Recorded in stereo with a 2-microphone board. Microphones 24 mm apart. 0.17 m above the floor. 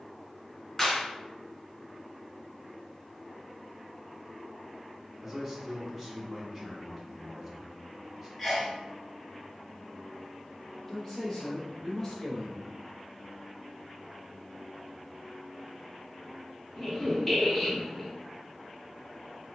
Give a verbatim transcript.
As I still pursued my journey to the north coast. Don't say so. We must go in.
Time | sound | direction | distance
0.8 | a clap | 5° left (ahead or behind) | 1.7 m
5.2 | a man speaking | 15° right (ahead or behind) | 1.2 m
8.4 | a sneeze | centre (ahead or behind) | 1.5 m
10.9 | a man speaking | centre (ahead or behind) | 1.2 m
16.8 | a squeak | centre (ahead or behind) | 0.9 m